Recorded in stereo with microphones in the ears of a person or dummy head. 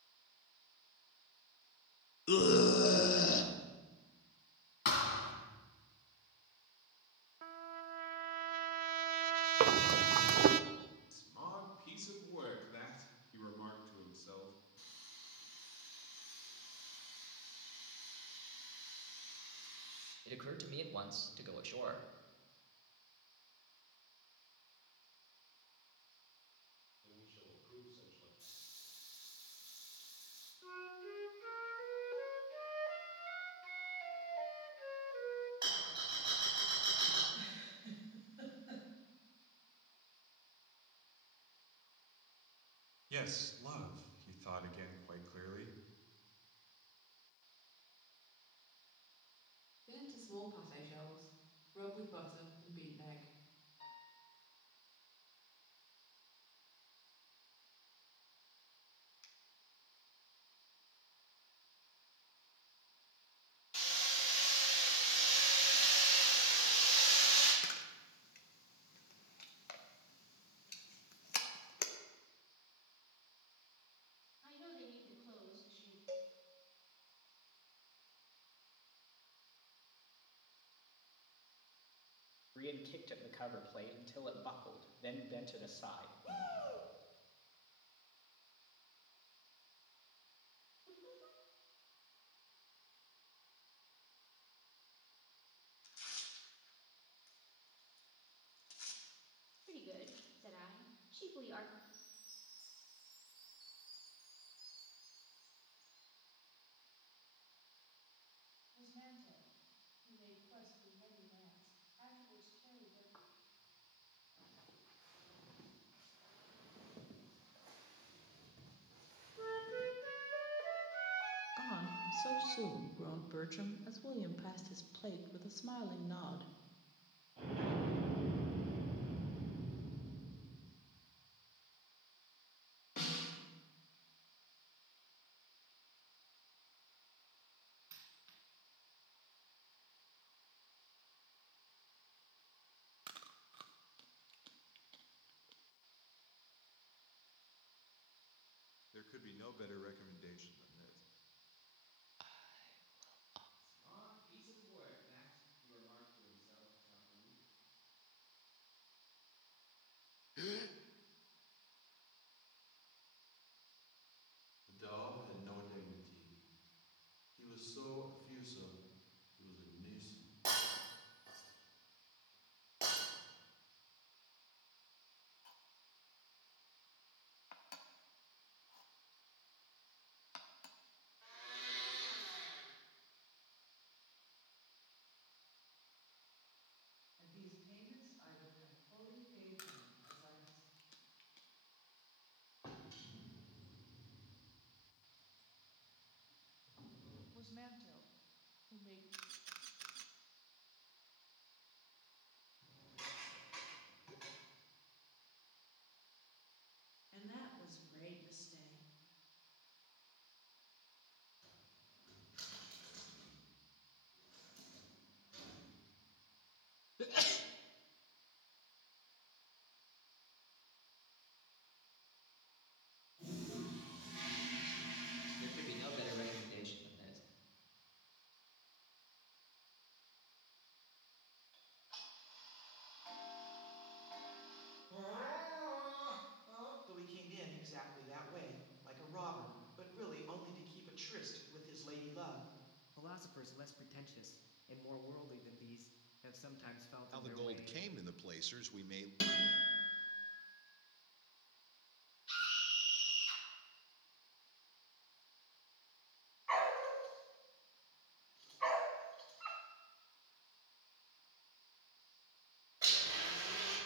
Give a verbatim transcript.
Smart piece of work, that, he remarked to himself. It occurred to me at once to go ashore. Yes, love, he thought again quite clearly. Fill into small pâté shells, rub with butter and beaten egg. Brian kicked at the cover plate until it buckled, then bent it aside. Pretty good, said I, chiefly art. Miss Mantle, who made quest through many lands, afterwards carried their... Gone so soon, groaned Bertram, as William passed his plate with a smiling nod. There could be no better recommendation than this. I will... Smart piece of work, that, he remarked to himself, chuckling. The dog had no dignity. He was so effusive, he was a nuisance. These payments I would have fully paid him, as I have. Was Mantle, who made... And that was a great mistake. Exactly that way, like a robber, but really only to keep a tryst with his lady love. Philosophers less pretentious and more worldly than these have sometimes felt how the gold way. Came in the placers we made.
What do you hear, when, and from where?
2.3 s a scream: 45° left (ahead or behind), 0.7 m; by 3.5 s 40° left (ahead or behind), 1.7 m
4.8 s a thud: 55° left (ahead or behind), 1.9 m
7.4 s a trumpet: 45° right (ahead or behind), 0.5 m
9.6 s breathing: 50° right (ahead or behind), 0.6 m
11.1 s a man speaking: 70° left (ahead or behind), 2.5 m
14.8 s sawing: 60° left (ahead or behind), 2.5 m
20.2 s a man speaking: 75° right (ahead or behind), 1.6 m
27.0 s a man speaking: 15° right (ahead or behind), 6 m
28.4 s a running tap: 25° left (ahead or behind), 2 m
30.6 s a flute: centre (ahead or behind), 1.7 m
35.6 s a rattle: 25° right (ahead or behind), 6.5 m
37.3 s a giggle: 20° right (ahead or behind), 5.5 m
43.1 s a man speaking: 80° right, 1.6 m
49.9 s a woman speaking: 20° left (ahead or behind), 3.5 m
53.8 s a piano: 30° left (ahead or behind), 3 m
59.2 s a finger snap: 80° left, 1.9 m
63.7 s hammering: 35° left (ahead or behind), 2 m
67.6 s a camera shutter: 50° left (ahead or behind), 0.9 m
74.4 s a woman speaking: 5° left (ahead or behind), 8 m
76.1 s a cowbell: 15° right (ahead or behind), 1.5 m
82.5 s a man speaking: 25° left (ahead or behind), 1.7 m
86.2 s a shout: 35° left (ahead or behind), 2 m
90.9 s laughter: 5° right (ahead or behind), 7 m
95.8 s tearing paper: 75° left (ahead or behind), 2 m
99.7 s a woman speaking: 5° left (ahead or behind), 2.5 m
101.8 s a chime: 5° left (ahead or behind), 7.5 m
108.7 s a woman speaking: 25° right (ahead or behind), 7 m
113.1 s footsteps: 10° left (ahead or behind), 4.5 m; by 119.9 s 40° right (ahead or behind), 3.5 m
119.4 s a flute: 20° right (ahead or behind), 3 m
121.6 s a woman speaking: 15° left (ahead or behind), 1.5 m
127.4 s an explosion: 30° right (ahead or behind), 7.5 m
133.0 s a snare drum: 45° left (ahead or behind), 4 m
137.9 s a dropped coin: 15° right (ahead or behind), 1.8 m
143.1 s chewing: 30° right (ahead or behind), 0.6 m
148.9 s a man speaking: 65° left (ahead or behind), 0.9 m
152.2 s whispering: 35° right (ahead or behind), 0.6 m
153.6 s a man speaking: 30° right (ahead or behind), 6.5 m
160.4 s a gasp: 60° left (ahead or behind), 0.8 m
164.7 s a man speaking: 80° left, 3.5 m
170.4 s breaking glass: 20° right (ahead or behind), 6.5 m
175.4 s cutlery clinking: 50° left (ahead or behind), 0.9 m
181.2 s a blender: 10° left (ahead or behind), 5.5 m
187.2 s a woman speaking: 5° left (ahead or behind), 7 m
189.6 s chewing: 55° left (ahead or behind), 1.1 m
192.6 s a drawer: 15° left (ahead or behind), 3.5 m
197.3 s a woman speaking: centre (ahead or behind), 1.4 m
199.1 s a camera shutter: 45° right (ahead or behind), 0.7 m
202.6 s dishes clattering: centre (ahead or behind), 6 m
207.1 s a woman speaking: 50° left (ahead or behind), 3 m
211.4 s a cupboard door: 5° left (ahead or behind), 7 m
217.0 s a sneeze: 80° left, 1.0 m
223.2 s a toilet flushing: 5° right (ahead or behind), 7 m
225.4 s a man speaking: 60° left (ahead or behind), 2.5 m
231.5 s ticking: 5° left (ahead or behind), 5 m
234.9 s crying: 5° right (ahead or behind), 4.5 m
236.9 s a man speaking: centre (ahead or behind), 4 m
243.0 s a man speaking: 80° left, 0.8 m
247.1 s a man speaking: 60° right (ahead or behind), 0.7 m
249.2 s a guitar: 35° left (ahead or behind), 3 m
252.3 s a scream: 30° left (ahead or behind), 4.5 m
256.5 s a dog barking: 5° left (ahead or behind), 2 m
262.8 s a blender: 15° right (ahead or behind), 5.5 m